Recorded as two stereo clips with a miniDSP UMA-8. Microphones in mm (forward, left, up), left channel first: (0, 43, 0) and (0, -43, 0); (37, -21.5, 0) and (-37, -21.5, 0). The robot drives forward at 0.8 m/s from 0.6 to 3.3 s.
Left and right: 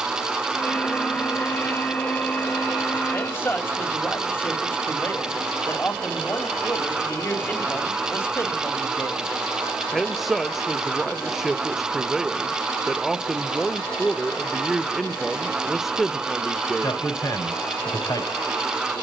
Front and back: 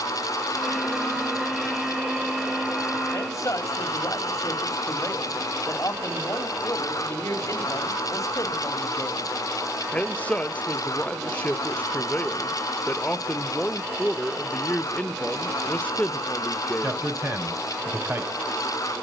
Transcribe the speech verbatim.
And such was the rise of circuits prevailed, that often one quarter of the year's income was spent upon these games. And such was the ridership which prevailed, that often one quarter of the year's income was spent upon these games. Chapter ten, The Kite.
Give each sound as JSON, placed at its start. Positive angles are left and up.
{"t": 3.1, "sound": "a man speaking", "azimuth_deg": 30, "distance_m": 2.5}
{"t": 9.9, "sound": "a man speaking", "azimuth_deg": -10, "distance_m": 0.8}
{"t": 16.8, "sound": "a man speaking", "azimuth_deg": 125, "distance_m": 2.5}